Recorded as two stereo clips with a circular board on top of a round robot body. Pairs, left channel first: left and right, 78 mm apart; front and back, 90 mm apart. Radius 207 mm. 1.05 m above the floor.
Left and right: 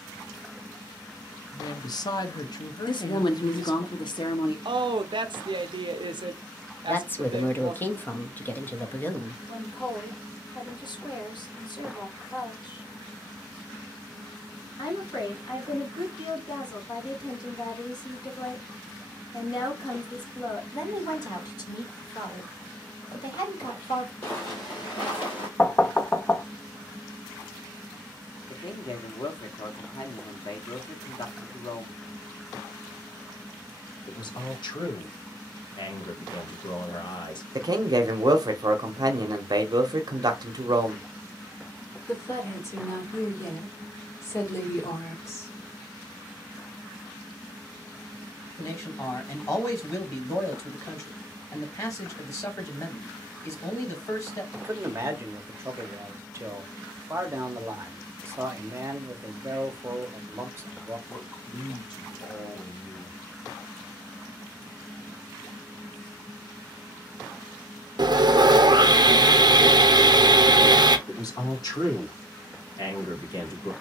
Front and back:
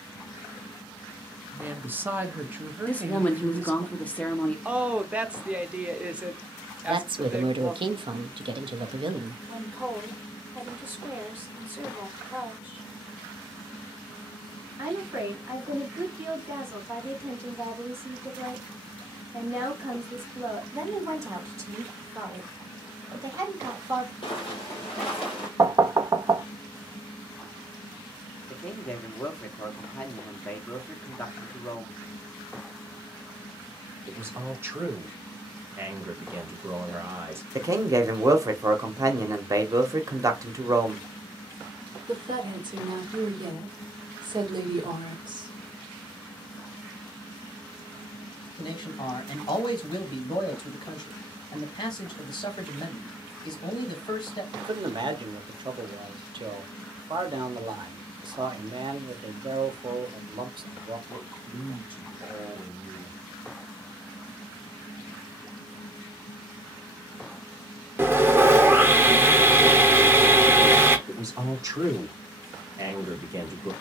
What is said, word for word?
And beside her, traversing... The woman who's gone through the ceremony. Oh, that's the idea, is it? That's where the murderer came from, to get into the pavilion. When cold, heading to squares and serve off the couch. I'm afraid I've been a good deal dazzled by the attention I've received of late. And now comes this blow. Then they went out to meet father. But they hadn't got far. The Finnegan and welfare clerk and Heinemann and Baker were conducted to Rome. It was all true. Anger began to grow in her eyes. The king gave him Wilfrid for a companion and bade Wilfrid conduct him to Rome. The Flatheads are now here yet, said Lady Aurex. The nation are, and always will be, loyal to the country, and the passage of the suffrage amendment is only the first step. I couldn't imagine what the trouble was till far down the line I saw a man with a barrel full of lumps of rock. Mm. It was all true. Anger began to grow.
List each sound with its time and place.
1.5 s a woman speaking: 115° left, 0.8 m
2.9 s a woman speaking: 75° left, 1.0 m
4.7 s a woman speaking: 105° right, 0.6 m
6.9 s a woman speaking: 155° left, 0.8 m
9.5 s a woman speaking: 110° left, 2 m
14.8 s a woman speaking: 115° left, 2.5 m
20.7 s a woman speaking: 125° left, 1.9 m
24.2 s footsteps: 30° left, 1.6 m; by 25.5 s 115° left, 1.6 m
25.6 s knocking: 150° left, 0.5 m
28.5 s a man speaking: 75° left, 1.2 m
34.1 s a man speaking: 115° left, 1.0 m
37.5 s a man speaking: 125° right, 0.8 m
42.1 s a woman speaking: 145° left, 1.8 m
48.6 s a man speaking: 40° left, 1.4 m
54.5 s a man speaking: 150° right, 0.8 m
61.1 s a man speaking: 110° left, 2.5 m
68.0 s sawing: 115° right, 0.8 m
71.1 s a man speaking: 130° left, 1.6 m